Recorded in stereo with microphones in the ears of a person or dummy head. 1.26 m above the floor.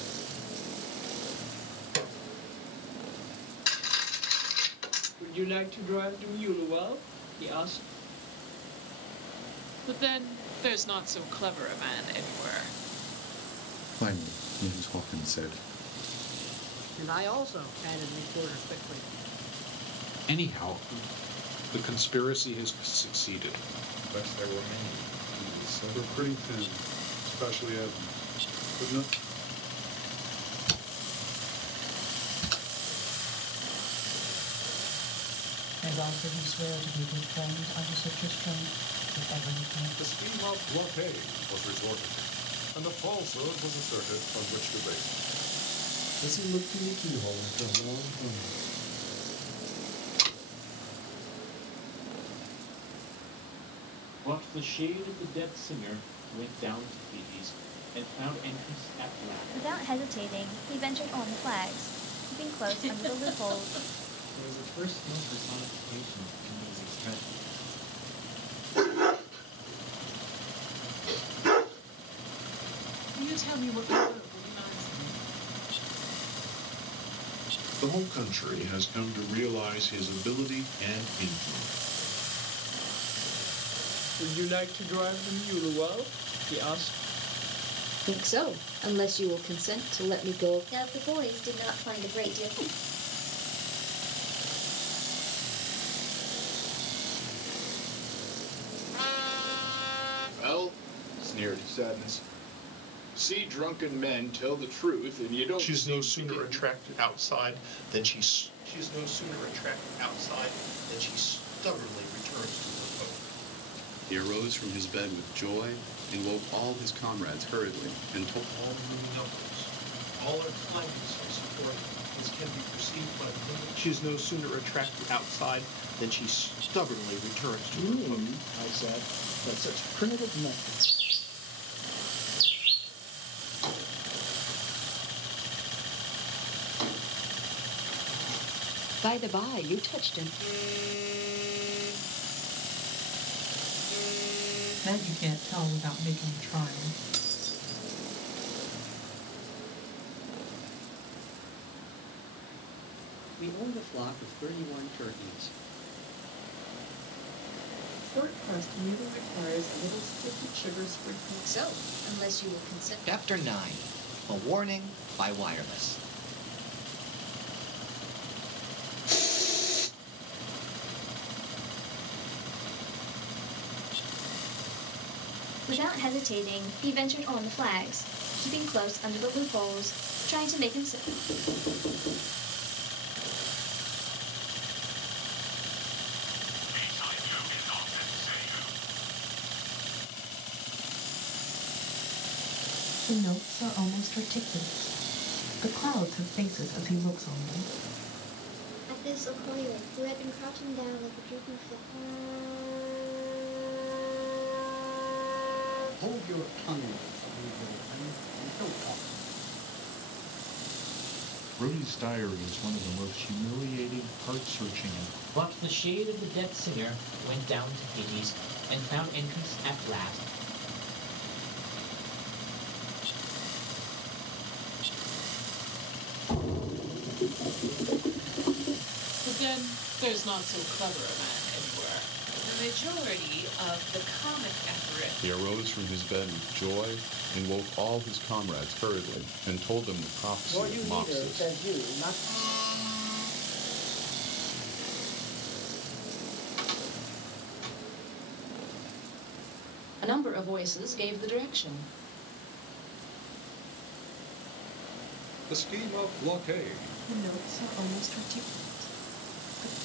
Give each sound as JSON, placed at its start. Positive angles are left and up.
{"t": 1.9, "sound": "a snare drum", "side_deg": -65, "distance_m": 0.9}
{"t": 3.7, "sound": "cutlery clinking", "side_deg": 65, "distance_m": 1.5}
{"t": 5.2, "sound": "a woman speaking", "side_deg": -35, "distance_m": 1.6}
{"t": 9.9, "sound": "a woman speaking", "side_deg": -65, "distance_m": 0.5}
{"t": 14.0, "sound": "a man speaking", "side_deg": 40, "distance_m": 0.6}
{"t": 17.0, "sound": "a man speaking", "side_deg": -65, "distance_m": 0.6}
{"t": 20.3, "sound": "a man speaking", "side_deg": 30, "distance_m": 0.5}
{"t": 24.0, "sound": "a man speaking", "side_deg": -60, "distance_m": 1.3}
{"t": 25.9, "sound": "a man speaking", "side_deg": -40, "distance_m": 2.0}
{"t": 29.1, "sound": "a camera shutter", "side_deg": -55, "distance_m": 1.5}
{"t": 35.8, "sound": "a woman speaking", "side_deg": 35, "distance_m": 1.0}
{"t": 40.0, "sound": "a man speaking", "side_deg": 80, "distance_m": 0.8}
{"t": 46.2, "sound": "a man speaking", "side_deg": 65, "distance_m": 1.1}
{"t": 47.6, "sound": "tape being pulled", "side_deg": -60, "distance_m": 2.0}
{"t": 54.2, "sound": "a man speaking", "side_deg": -30, "distance_m": 1.3}
{"t": 59.5, "sound": "a woman speaking", "side_deg": -5, "distance_m": 0.6}
{"t": 62.7, "sound": "a giggle", "side_deg": -40, "distance_m": 2.0}
{"t": 64.3, "sound": "a man speaking", "side_deg": -15, "distance_m": 1.9}
{"t": 68.8, "sound": "a dog barking", "side_deg": -40, "distance_m": 2.5}
{"t": 73.2, "sound": "a woman speaking", "side_deg": 70, "distance_m": 1.1}
{"t": 77.8, "sound": "a man speaking", "side_deg": -40, "distance_m": 1.4}
{"t": 84.2, "sound": "a woman speaking", "side_deg": -25, "distance_m": 0.6}
{"t": 88.1, "sound": "a woman speaking", "side_deg": -25, "distance_m": 0.5}
{"t": 90.7, "sound": "a woman speaking", "side_deg": -25, "distance_m": 1.6}
{"t": 92.6, "sound": "a cat meowing", "side_deg": 20, "distance_m": 0.6}
{"t": 98.9, "sound": "a trumpet", "side_deg": 25, "distance_m": 1.1}
{"t": 100.4, "sound": "a man speaking", "side_deg": -55, "distance_m": 2.5}
{"t": 105.6, "sound": "a man speaking", "side_deg": -75, "distance_m": 1.0}
{"t": 108.7, "sound": "a man speaking", "side_deg": -50, "distance_m": 2.5}
{"t": 114.1, "sound": "a man speaking", "side_deg": -55, "distance_m": 0.8}
{"t": 118.5, "sound": "a man speaking", "side_deg": -65, "distance_m": 3.0}
{"t": 123.8, "sound": "a man speaking", "side_deg": 35, "distance_m": 0.5}
{"t": 127.7, "sound": "a man speaking", "side_deg": 45, "distance_m": 0.6}
{"t": 130.8, "sound": "a bird", "side_deg": -55, "distance_m": 2.5}
{"t": 133.4, "sound": "a drawer", "side_deg": -30, "distance_m": 2.0}
{"t": 139.0, "sound": "a woman speaking", "side_deg": 35, "distance_m": 0.6}
{"t": 140.4, "sound": "a phone buzzing", "side_deg": 60, "distance_m": 0.8}
{"t": 144.8, "sound": "a woman speaking", "side_deg": -5, "distance_m": 1.6}
{"t": 147.1, "sound": "keys jangling", "side_deg": -45, "distance_m": 2.5}
{"t": 153.4, "sound": "a man speaking", "side_deg": 40, "distance_m": 1.1}
{"t": 158.2, "sound": "a woman speaking", "side_deg": -45, "distance_m": 1.9}
{"t": 161.3, "sound": "a woman speaking", "side_deg": -70, "distance_m": 1.3}
{"t": 163.1, "sound": "a man speaking", "side_deg": -35, "distance_m": 0.9}
{"t": 169.1, "sound": "a hiss", "side_deg": 35, "distance_m": 0.9}
{"t": 175.7, "sound": "a woman speaking", "side_deg": -45, "distance_m": 1.4}
{"t": 181.1, "sound": "knocking", "side_deg": 70, "distance_m": 1.3}
{"t": 186.7, "sound": "whispering", "side_deg": 25, "distance_m": 1.0}
{"t": 193.1, "sound": "a woman speaking", "side_deg": 25, "distance_m": 1.0}
{"t": 198.9, "sound": "a woman speaking", "side_deg": -70, "distance_m": 2.5}
{"t": 201.9, "sound": "a flute", "side_deg": 0, "distance_m": 0.9}
{"t": 206.0, "sound": "a man speaking", "side_deg": -50, "distance_m": 3.0}
{"t": 211.6, "sound": "a man speaking", "side_deg": -5, "distance_m": 0.6}
{"t": 215.3, "sound": "a man speaking", "side_deg": -70, "distance_m": 1.3}
{"t": 226.3, "sound": "a splash", "side_deg": 35, "distance_m": 0.9}
{"t": 229.2, "sound": "a woman speaking", "side_deg": -35, "distance_m": 1.3}
{"t": 232.4, "sound": "a woman speaking", "side_deg": -60, "distance_m": 3.0}
{"t": 235.2, "sound": "a man speaking", "side_deg": -30, "distance_m": 0.5}
{"t": 240.5, "sound": "a man speaking", "side_deg": 35, "distance_m": 1.0}
{"t": 242.2, "sound": "a blender", "side_deg": 60, "distance_m": 1.4}
{"t": 246.6, "sound": "a cupboard door", "side_deg": -30, "distance_m": 2.0}
{"t": 250.0, "sound": "a woman speaking", "side_deg": -25, "distance_m": 1.7}
{"t": 255.5, "sound": "a man speaking", "side_deg": -55, "distance_m": 1.1}
{"t": 257.1, "sound": "a woman speaking", "side_deg": -70, "distance_m": 1.7}